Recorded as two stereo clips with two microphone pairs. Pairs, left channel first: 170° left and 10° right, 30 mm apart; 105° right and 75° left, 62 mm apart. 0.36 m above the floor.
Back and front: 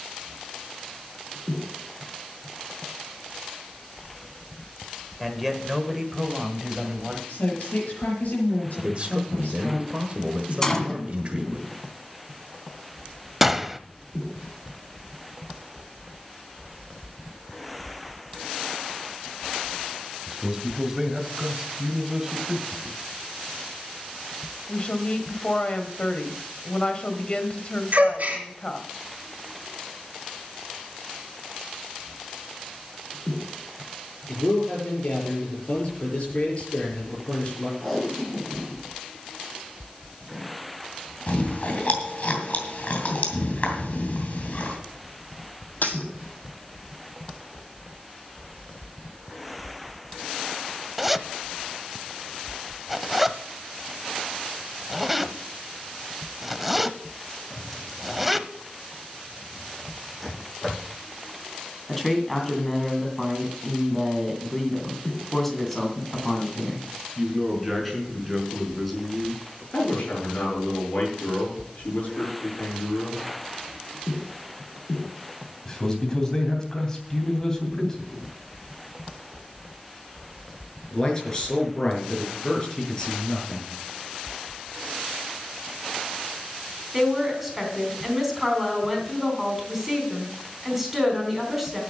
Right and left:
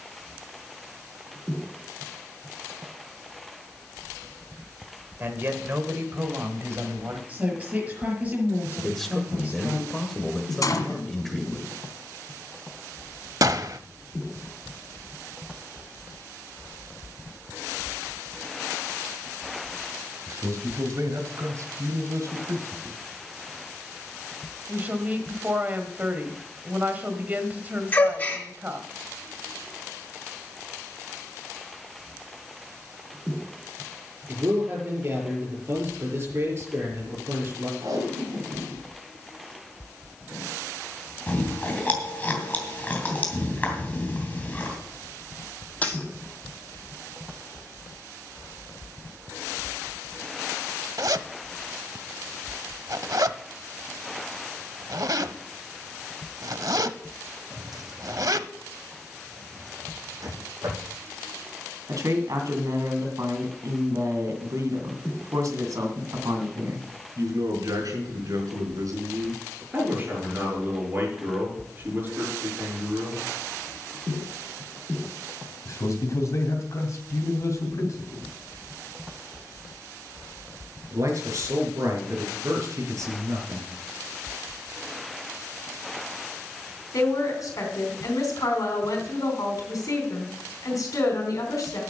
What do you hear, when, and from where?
5.2 s a man speaking: 85° left, 1.7 m; by 7.2 s 55° left, 2.5 m
7.3 s a woman speaking: 140° left, 6.5 m
8.8 s a man speaking: 25° right, 1.4 m
10.6 s a gunshot: 125° right, 1.6 m
13.4 s a gunshot: 75° left, 0.5 m
20.3 s a man speaking: 60° left, 1.7 m
24.7 s a woman speaking: 130° left, 1.7 m
27.9 s a gasp: 45° right, 3.5 m
34.3 s a man speaking: 120° left, 6.5 m
37.8 s tape being pulled: 90° left, 4.5 m
41.3 s chewing: 165° right, 3 m
45.8 s a dropped coin: 170° right, 2 m
51.0 s a zipper: 80° left, 0.6 m
57.5 s a drawer: 85° left, 5 m
61.9 s a man speaking: 90° left, 2.5 m
67.2 s a man speaking: 85° left, 5 m
69.7 s a man speaking: 130° left, 7 m
75.7 s a man speaking: 125° right, 3 m
80.9 s a man speaking: 105° left, 5 m
86.9 s a woman speaking: 95° right, 3.5 m